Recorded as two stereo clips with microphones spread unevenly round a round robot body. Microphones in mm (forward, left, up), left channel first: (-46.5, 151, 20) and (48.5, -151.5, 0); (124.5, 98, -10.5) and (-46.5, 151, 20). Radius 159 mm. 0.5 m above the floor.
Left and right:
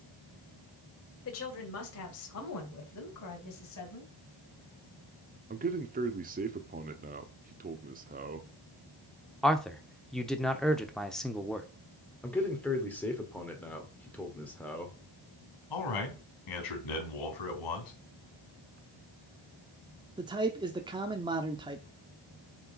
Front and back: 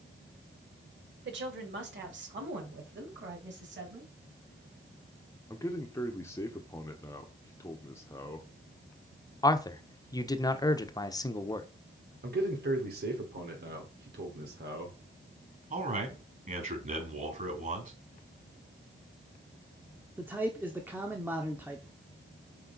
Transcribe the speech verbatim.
The children must have someone with them, cried Missus Sedley. I'm getting fairly safe upon it now, he told Miss Howe. Arthur, you did not urge it by a single word. I'm getting fairly safe upon it now, he told Miss Howe. All right, answered Ned and Walter at once. The type is the common modern type.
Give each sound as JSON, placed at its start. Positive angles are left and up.
{"t": 1.2, "sound": "a woman speaking", "azimuth_deg": 150, "distance_m": 2.0}
{"t": 5.5, "sound": "a man speaking", "azimuth_deg": -55, "distance_m": 0.8}
{"t": 9.4, "sound": "a man speaking", "azimuth_deg": 15, "distance_m": 0.8}
{"t": 12.2, "sound": "a man speaking", "azimuth_deg": -165, "distance_m": 1.6}
{"t": 15.7, "sound": "a man speaking", "azimuth_deg": 120, "distance_m": 4.0}
{"t": 20.2, "sound": "a man speaking", "azimuth_deg": -105, "distance_m": 0.7}